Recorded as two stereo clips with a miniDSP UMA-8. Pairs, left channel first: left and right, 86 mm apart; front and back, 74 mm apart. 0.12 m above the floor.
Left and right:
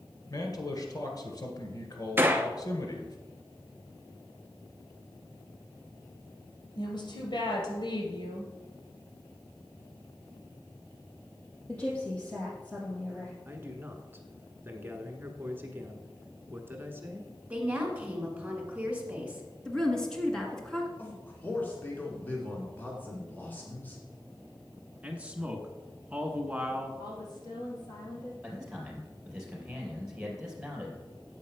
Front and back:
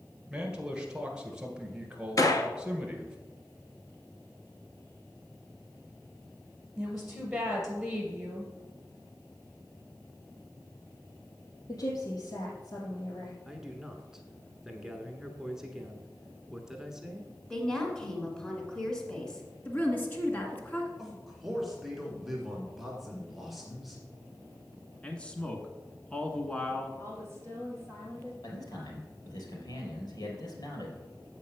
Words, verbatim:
Mantelish talks of something he calls proximity. It was too bad to leave you. The gypsy sat suddenly erect. I do not. Then gathering her poise again. What did I say? They now came upon a clear space. The room is strewed about with croc- Of course they don't live on buds and blossoms. And smoke, all the while. All was still and silent. By this time, with his companions, he had dismounted.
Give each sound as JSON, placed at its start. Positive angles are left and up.
{"t": 0.3, "sound": "a man speaking", "azimuth_deg": 105, "distance_m": 1.8}
{"t": 2.2, "sound": "a gunshot", "azimuth_deg": -30, "distance_m": 0.8}
{"t": 6.8, "sound": "a woman speaking", "azimuth_deg": 90, "distance_m": 2.5}
{"t": 11.7, "sound": "a woman speaking", "azimuth_deg": 25, "distance_m": 3.5}
{"t": 13.4, "sound": "a man speaking", "azimuth_deg": -105, "distance_m": 1.2}
{"t": 17.5, "sound": "a woman speaking", "azimuth_deg": -65, "distance_m": 1.7}
{"t": 19.6, "sound": "a woman speaking", "azimuth_deg": 20, "distance_m": 1.7}
{"t": 21.0, "sound": "a man speaking", "azimuth_deg": 95, "distance_m": 1.7}
{"t": 25.0, "sound": "a man speaking", "azimuth_deg": -50, "distance_m": 1.1}
{"t": 27.0, "sound": "a woman speaking", "azimuth_deg": 60, "distance_m": 3.5}
{"t": 28.4, "sound": "a man speaking", "azimuth_deg": -10, "distance_m": 3.0}